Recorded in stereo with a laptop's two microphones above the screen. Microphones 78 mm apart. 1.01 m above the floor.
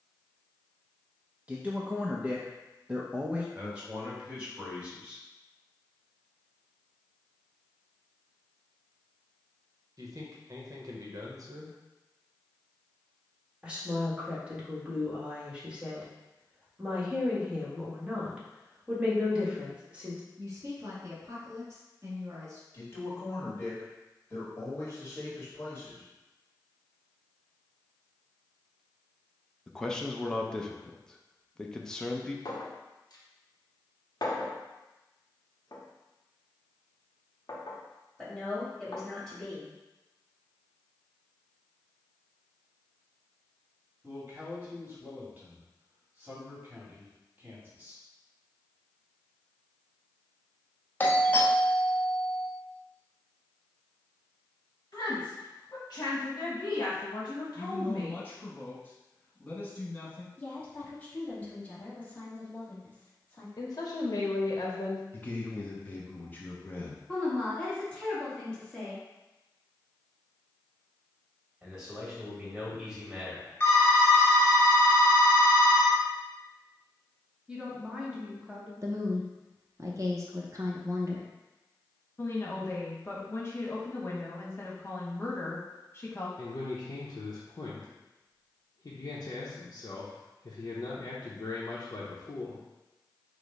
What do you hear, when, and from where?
1.5 s a man speaking: 20° right (ahead or behind), 0.5 m
3.5 s a man speaking: 15° right (ahead or behind), 1.6 m
10.0 s a man speaking: 50° right (ahead or behind), 0.8 m
13.6 s a woman speaking: 15° right (ahead or behind), 1.4 m
20.4 s a woman speaking: 30° right (ahead or behind), 1.7 m
22.7 s a man speaking: 30° left (ahead or behind), 1.3 m
29.7 s a man speaking: 10° left (ahead or behind), 0.6 m
32.5 s a clink: 55° left (ahead or behind), 0.7 m
38.2 s a woman speaking: 5° left (ahead or behind), 2 m
44.0 s a man speaking: 25° right (ahead or behind), 1.8 m
51.0 s a doorbell: 25° left (ahead or behind), 0.5 m
54.9 s a woman speaking: 50° left (ahead or behind), 1.1 m
57.5 s a man speaking: 20° left (ahead or behind), 1.7 m
60.4 s a woman speaking: 20° left (ahead or behind), 1.5 m
63.6 s a woman speaking: 50° left (ahead or behind), 0.8 m
65.1 s a man speaking: 20° left (ahead or behind), 0.6 m
67.1 s a woman speaking: 10° left (ahead or behind), 1.2 m
71.6 s a man speaking: 10° right (ahead or behind), 1.7 m
73.6 s a phone ringing: 30° left (ahead or behind), 0.8 m
77.5 s a woman speaking: 15° right (ahead or behind), 0.9 m
78.8 s a woman speaking: 40° right (ahead or behind), 0.6 m
82.2 s a woman speaking: 35° left (ahead or behind), 1.2 m
86.4 s a man speaking: 45° left (ahead or behind), 0.7 m